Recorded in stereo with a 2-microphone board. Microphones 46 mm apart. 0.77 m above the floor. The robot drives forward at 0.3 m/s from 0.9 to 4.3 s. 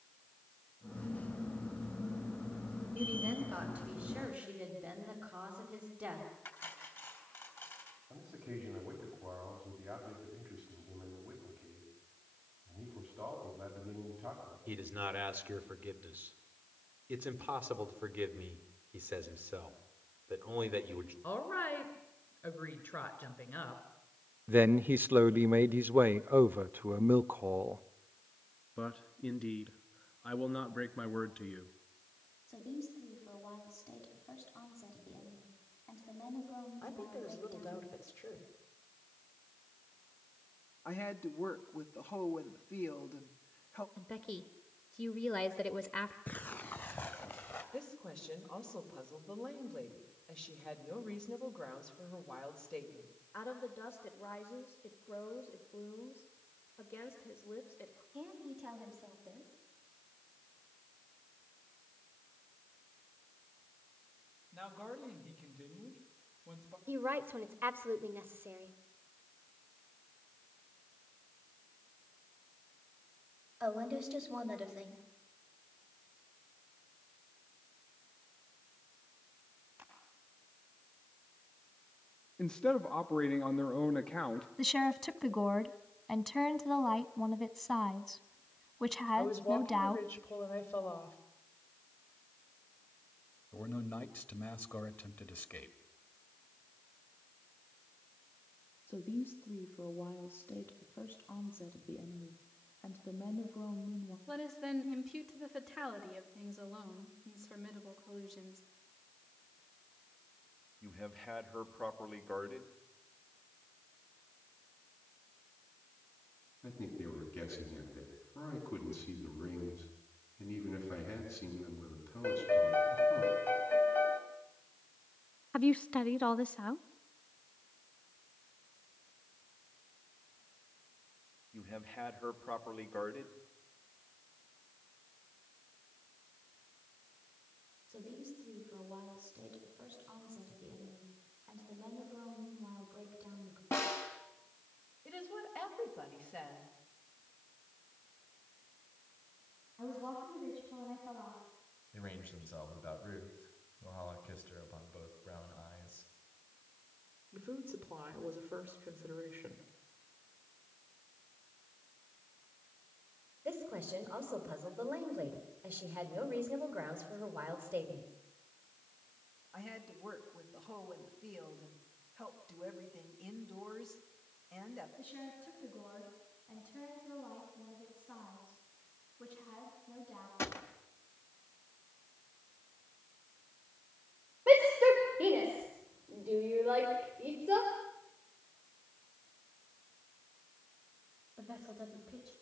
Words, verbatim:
Beauty then thought to be sure she had been the cause of his death. On this occasion, a wicked quarrels with the object of interest in him in the Witney Cave, and he forestalls me by beginning to talk about He does not ask your forgiveness. It's impossible to forgive me, he says himself, but only that you would... All right, agreed Trot, jumping up. Then he slowly made his way over to a milk hall. But, indeed, I will not break my word to you. So these three for a while stayed at the first onset of the enemy, and the men were grown I think there is little doubt of its truth. I had to work with the hoe in the field and help... Becky, do you realize that it was after... This question also puzzled the landlady, as she had no reasonable grounds for her wild statement. Out of the dust it rises, it grows, it blooms. Against his lips it... Can he tell himself this? Now, Guardian, he continued. When he writes when it's absolutely necessary. Oh, and there's just one other thing. Instead of operating on their own account, the sheriff took the gourd and turned to the light one of its sides, which had, no doubt... I was walking the ridgepole and I fell off. There were no knights to mask our attempted escape. So these three for a while stayed at the first onset of the enemy, and the men of Rome meanwhile... Let us then impute to the fatality of things alone these formidable collusions. You have had her properly guarded? I think they were guessing at that, for I couldn't see the rings, and even if I had seen them with a telescope... Have you studied all this out? You have had her properly guarded? So these three for a while stayed at the first onset of the enemy, and the men of Rome meanwhile break down the... It is what everybody says. I was walking the ridgepole and I fell off. They ranged themselves about Ruth. Norhala kissed her upon both brown eyes. The food supply was a first consideration. This question also puzzled the landlady, as she had no reasonable grounds for her wild statement. I had to work with the hoe in the field and help do everything indoors and out. The sheriff took the gourd and turned to the light one of its sides, which had, no doubt... Mister Penis, do you like pizza? The vessel doesn't pitch.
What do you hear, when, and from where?
2.9 s a woman speaking: 30° right (ahead or behind), 3.5 m; by 6.3 s 25° right (ahead or behind), 4 m
6.5 s cutlery clinking: 65° left (ahead or behind), 3.5 m
8.1 s a man speaking: 15° right (ahead or behind), 5.5 m
14.7 s a man speaking: 35° right (ahead or behind), 2 m
21.2 s a woman speaking: 55° left (ahead or behind), 3.5 m
24.5 s a man speaking: 50° right (ahead or behind), 0.5 m
28.8 s a man speaking: 20° left (ahead or behind), 1.3 m
32.5 s a woman speaking: 85° left, 5 m
36.8 s a woman speaking: 80° left, 4 m
40.9 s a woman speaking: 55° left (ahead or behind), 1.3 m
44.0 s a woman speaking: 35° left (ahead or behind), 1.2 m
46.3 s footsteps: 45° left (ahead or behind), 2 m; by 47.6 s 65° left (ahead or behind), 3 m
47.7 s a woman speaking: 15° left (ahead or behind), 4 m
53.3 s a woman speaking: 60° left (ahead or behind), 2 m
58.1 s a woman speaking: 10° right (ahead or behind), 5 m
64.5 s a man speaking: 5° left (ahead or behind), 4.5 m
66.9 s a woman speaking: 50° right (ahead or behind), 1.6 m
73.6 s a woman speaking: 15° right (ahead or behind), 4.5 m
79.8 s crushing: 35° right (ahead or behind), 9 m
82.4 s a man speaking: 15° left (ahead or behind), 1.0 m
84.6 s a woman speaking: 5° left (ahead or behind), 1.1 m
89.2 s a woman speaking: 65° left (ahead or behind), 2.5 m
93.5 s a man speaking: 50° left (ahead or behind), 1.7 m
98.9 s a woman speaking: 50° left (ahead or behind), 1.8 m
104.3 s a woman speaking: centre (ahead or behind), 3 m
110.8 s a man speaking: 10° left (ahead or behind), 2.5 m
116.6 s a man speaking: 70° left (ahead or behind), 8.5 m
122.2 s a piano: 60° left (ahead or behind), 3 m
125.5 s a woman speaking: 25° left (ahead or behind), 0.6 m
131.5 s a man speaking: 30° left (ahead or behind), 2.0 m
137.9 s a woman speaking: 35° right (ahead or behind), 8.5 m
143.7 s a snare drum: 65° left (ahead or behind), 4.5 m
145.1 s a woman speaking: 25° left (ahead or behind), 5 m
149.8 s a woman speaking: 15° left (ahead or behind), 8 m
151.9 s a man speaking: 60° left (ahead or behind), 3 m
157.3 s a woman speaking: 35° right (ahead or behind), 2.5 m
163.4 s a woman speaking: 35° right (ahead or behind), 4 m
169.5 s a woman speaking: 5° left (ahead or behind), 3.5 m
175.0 s a woman speaking: 40° left (ahead or behind), 9.5 m
180.4 s a gunshot: 70° left (ahead or behind), 1.5 m
184.5 s a shout: 35° right (ahead or behind), 4 m
191.4 s a woman speaking: 15° right (ahead or behind), 4 m